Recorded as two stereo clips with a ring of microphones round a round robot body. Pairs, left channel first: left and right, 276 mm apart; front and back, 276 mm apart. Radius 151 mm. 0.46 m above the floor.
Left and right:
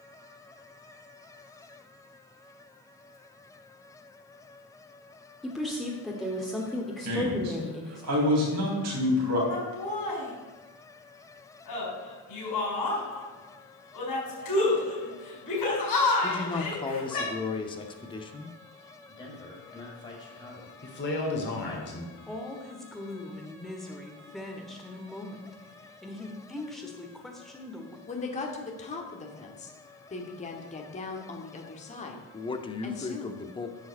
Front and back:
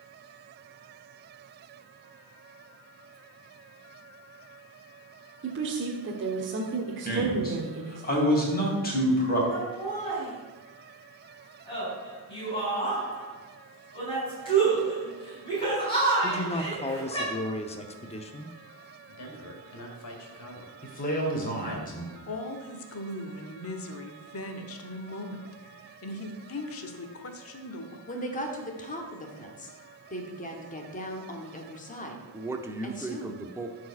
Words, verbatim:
He perceived that there was something extraordinary in his I was not too proud. Oh, boy. Oh, you are? Well, that's good, because I... Did you not call this a glorious expedition? Denver, do not fight Chicago. He flailed his arms and... All his gloom and misery vanished in a moment, and he anxiously questioned the... When they got to the top of the fence, they began to get down on the other side. What do you and think soon, of the boat?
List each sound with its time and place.
5.4 s a woman speaking: straight behind, 1.3 m
7.0 s a man speaking: 55° right, 4 m
9.5 s laughter: 75° left, 5 m
16.2 s a man speaking: 40° left, 0.8 m
19.1 s a man speaking: 15° left, 2 m
20.8 s a man speaking: 50° left, 1.9 m
22.3 s a woman speaking: straight ahead, 1.1 m
28.1 s a woman speaking: 40° left, 1.3 m
32.3 s a man speaking: 120° left, 0.7 m